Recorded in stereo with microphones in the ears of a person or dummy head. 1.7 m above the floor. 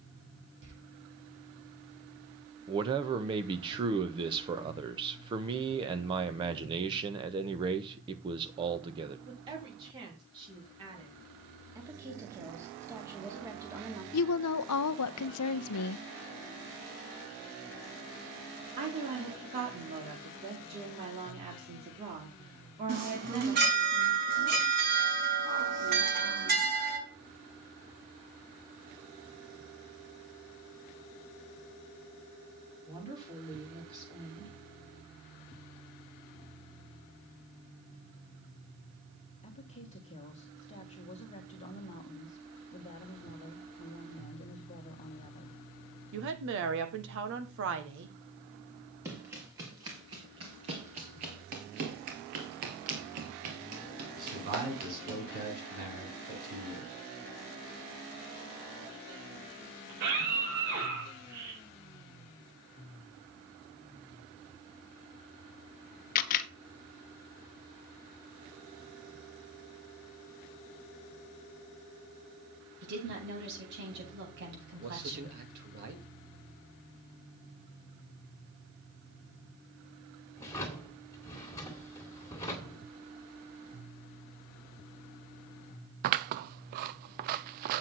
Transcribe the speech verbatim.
Whatever may be true of this for others, for me and my imagination, at any rate, it was altogether. With every chant, she is added. Epictetus' statue was erected on a You will know all what concerns me. Either I had forgotten Lord Uppercliff during my long absence abroad, or I had never heard of him. Wonderful, Lee exclaimed. Epictetus' statue was erected on the mountains, with that of his mother on one hand and his brother on the other. You had Mary up in town on Friday? Survived the slow-judged marriage but two years. He did not notice her change of look and of complexion. Was such an act right?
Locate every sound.
0.6 s a door slam: 65° right (ahead or behind), 6.5 m
2.7 s a man speaking: 30° right (ahead or behind), 1.3 m
9.3 s a woman speaking: 30° right (ahead or behind), 4 m
11.8 s a woman speaking: 20° right (ahead or behind), 3 m
14.1 s a woman speaking: 80° left, 0.5 m
18.8 s a woman speaking: 50° right (ahead or behind), 3 m
22.9 s a chime: 55° right (ahead or behind), 4 m
32.8 s a woman speaking: 25° right (ahead or behind), 5 m
39.4 s a woman speaking: 35° left (ahead or behind), 1.4 m
46.1 s a woman speaking: 65° right (ahead or behind), 1.5 m
49.0 s running footsteps: 10° right (ahead or behind), 2.5 m; by 55.2 s 55° right (ahead or behind), 3 m
54.2 s a man speaking: 60° right (ahead or behind), 7.5 m
59.9 s a scream: 55° right (ahead or behind), 6 m
66.2 s a camera shutter: 40° left (ahead or behind), 0.9 m
72.8 s a woman speaking: 65° right (ahead or behind), 7 m
74.8 s a man speaking: 55° right (ahead or behind), 2.5 m
80.4 s a drawer: 15° left (ahead or behind), 2.5 m
86.0 s scissors: 50° right (ahead or behind), 0.5 m